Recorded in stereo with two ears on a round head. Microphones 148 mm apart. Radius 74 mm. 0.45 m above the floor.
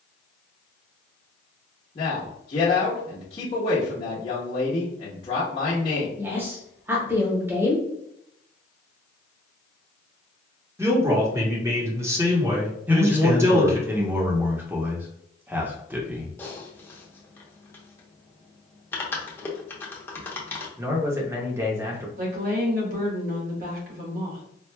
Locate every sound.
1.9 s a man speaking: 35° left (ahead or behind), 1.0 m
6.2 s a woman speaking: 15° right (ahead or behind), 1.1 m
10.8 s a man speaking: 15° right (ahead or behind), 0.9 m
12.9 s a man speaking: 10° right (ahead or behind), 0.7 m
16.4 s typing on a keyboard: 10° left (ahead or behind), 0.8 m
20.8 s a man speaking: 15° right (ahead or behind), 0.7 m
22.2 s a woman speaking: 55° right (ahead or behind), 1.4 m